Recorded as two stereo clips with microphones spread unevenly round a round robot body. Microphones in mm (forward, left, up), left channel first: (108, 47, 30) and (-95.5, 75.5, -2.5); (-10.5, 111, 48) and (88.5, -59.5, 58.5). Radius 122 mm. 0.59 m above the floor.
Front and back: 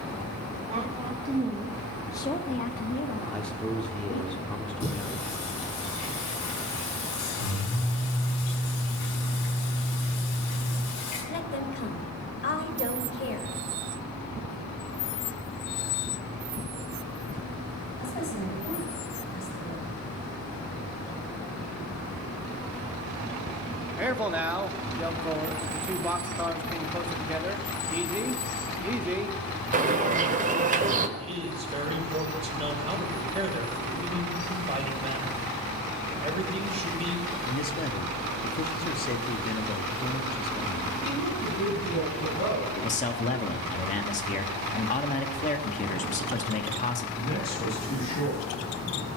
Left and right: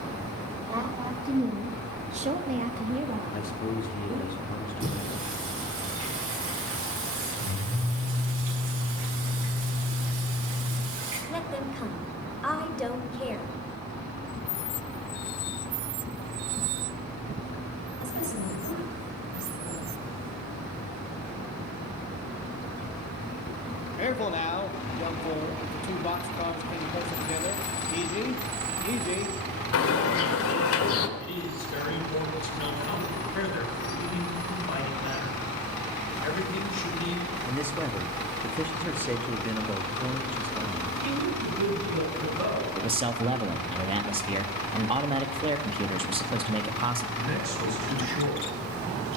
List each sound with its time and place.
0.7 s a woman speaking: 135° right, 1.5 m; by 4.3 s 5° left, 1.6 m
3.3 s a man speaking: 80° left, 1.3 m
4.8 s singing: 45° right, 6.5 m
11.3 s a woman speaking: 35° left, 2 m
18.0 s a woman speaking: 70° right, 4 m
24.0 s a man speaking: 105° left, 1.1 m
29.7 s a bird: 120° left, 1.3 m
31.2 s a man speaking: 115° left, 3.5 m
37.5 s a man speaking: 20° left, 1.0 m
41.0 s a woman speaking: 65° right, 8 m
42.8 s a man speaking: 30° right, 1.0 m
47.2 s a man speaking: 40° right, 9 m